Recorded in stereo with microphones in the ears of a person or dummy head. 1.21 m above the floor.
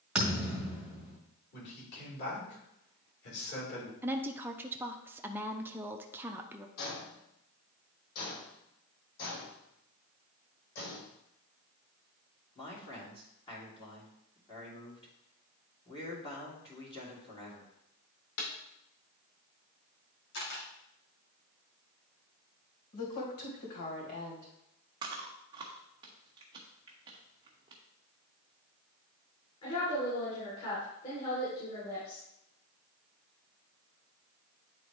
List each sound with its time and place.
0.1 s a thud: 10° right (ahead or behind), 1.8 m
1.5 s a man speaking: 65° left (ahead or behind), 4 m
4.0 s a woman speaking: 5° right (ahead or behind), 0.5 m
6.8 s footsteps: 55° left (ahead or behind), 3 m; by 11.1 s 60° left (ahead or behind), 5 m
12.6 s a man speaking: 20° left (ahead or behind), 2.5 m
18.4 s a snare drum: 75° left (ahead or behind), 1.8 m
20.3 s a camera shutter: 65° left (ahead or behind), 2 m
22.9 s a woman speaking: 45° left (ahead or behind), 3 m
25.0 s chewing: 25° right (ahead or behind), 0.9 m
29.6 s a woman speaking: 45° left (ahead or behind), 3.5 m